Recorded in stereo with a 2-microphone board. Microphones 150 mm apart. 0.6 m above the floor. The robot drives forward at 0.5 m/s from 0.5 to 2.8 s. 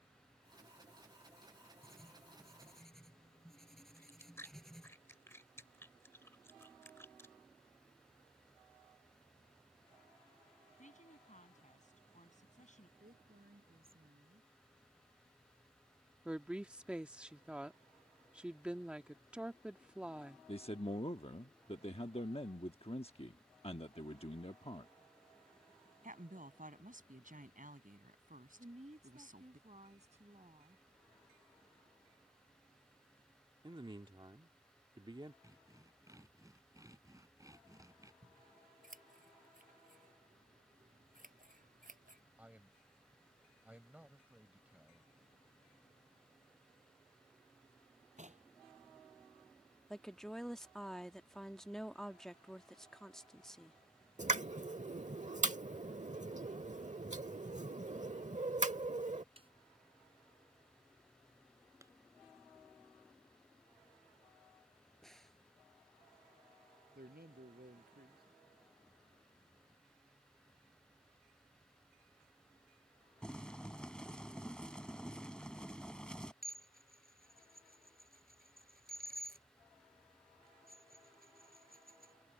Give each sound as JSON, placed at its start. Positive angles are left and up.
{"t": 1.8, "sound": "writing", "side_deg": 0}
{"t": 4.0, "sound": "chewing", "side_deg": 15}
{"t": 10.8, "sound": "a woman speaking", "side_deg": 55}
{"t": 13.0, "sound": "a woman speaking", "side_deg": -75}
{"t": 16.2, "sound": "a woman speaking", "side_deg": -5}
{"t": 20.5, "sound": "a man speaking", "side_deg": 40}
{"t": 26.0, "sound": "a woman speaking", "side_deg": -60}
{"t": 28.6, "sound": "a woman speaking", "side_deg": -50}
{"t": 33.6, "sound": "a man speaking", "side_deg": -30}
{"t": 35.4, "sound": "sawing", "side_deg": -20}
{"t": 38.2, "sound": "scissors", "side_deg": -65}
{"t": 42.4, "sound": "a man speaking", "side_deg": -10}
{"t": 48.2, "sound": "knocking", "side_deg": -50}
{"t": 49.9, "sound": "a woman speaking", "side_deg": 5}
{"t": 54.2, "sound": "a pop", "side_deg": -55}
{"t": 59.4, "sound": "a snare drum", "side_deg": -35}
{"t": 61.8, "sound": "a clap", "side_deg": -20}
{"t": 65.0, "sound": "a crack", "side_deg": 0}
{"t": 67.0, "sound": "a man speaking", "side_deg": -85}
{"t": 73.2, "sound": "boiling", "side_deg": 5}
{"t": 76.4, "sound": "dishes clattering", "side_deg": -80}